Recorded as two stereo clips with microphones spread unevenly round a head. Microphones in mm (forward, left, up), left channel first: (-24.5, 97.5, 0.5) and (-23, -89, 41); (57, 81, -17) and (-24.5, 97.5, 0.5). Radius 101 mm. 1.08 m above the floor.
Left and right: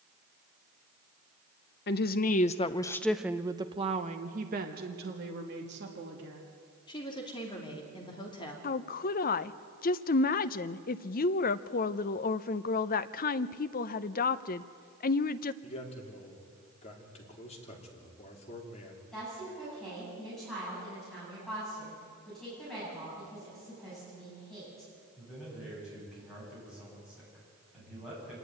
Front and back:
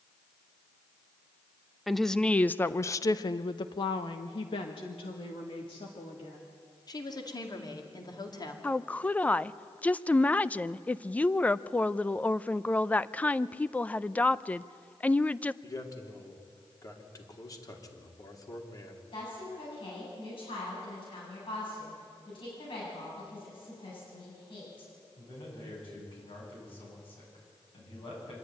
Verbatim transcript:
And his knees that were stiffened with the plowing he bent until they were made supple again. She was a chambermaid in the hotel. How could I? Just imagine if you were a poor little orphan girl that kind people had adopted, and you were just... Began to know, got into close touch with a Barthorpe man. Dustin Croquet, no child in a town near Boston, would take the red ball because it was supposed to mean hate. Within a day or two, King Arthur was somewhat sick, and he left Penn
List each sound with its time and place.
1.9 s a woman speaking: 75° left, 0.9 m; by 6.4 s 50° right, 2.5 m
6.9 s a woman speaking: 25° left, 2.5 m
8.6 s a woman speaking: 55° left, 0.5 m
15.6 s a man speaking: 30° left, 3 m
19.1 s a woman speaking: straight ahead, 9 m
25.2 s a man speaking: 5° right, 9.5 m